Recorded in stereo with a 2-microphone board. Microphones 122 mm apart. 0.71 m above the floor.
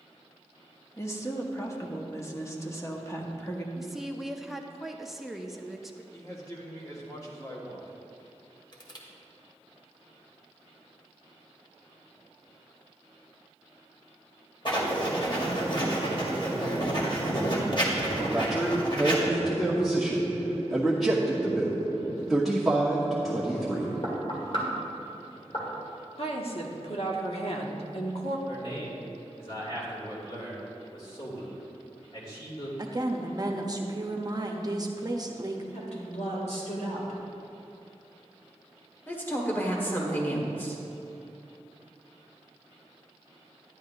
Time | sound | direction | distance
1.0 | a woman speaking | 25° left (ahead or behind) | 1.0 m
3.8 | a woman speaking | 5° right (ahead or behind) | 0.7 m
6.1 | a man speaking | 30° left (ahead or behind) | 1.7 m
8.7 | crushing | 40° left (ahead or behind) | 1.4 m
14.7 | writing | 45° left (ahead or behind) | 2 m
18.2 | a man speaking | centre (ahead or behind) | 1.0 m
24.0 | knocking | 45° left (ahead or behind) | 2.0 m
26.2 | a woman speaking | 60° left (ahead or behind) | 1.2 m
28.5 | a man speaking | 50° left (ahead or behind) | 2.5 m
32.8 | a woman speaking | 35° right (ahead or behind) | 0.9 m
35.7 | a woman speaking | 75° left (ahead or behind) | 3 m
39.1 | a man speaking | 15° left (ahead or behind) | 1.7 m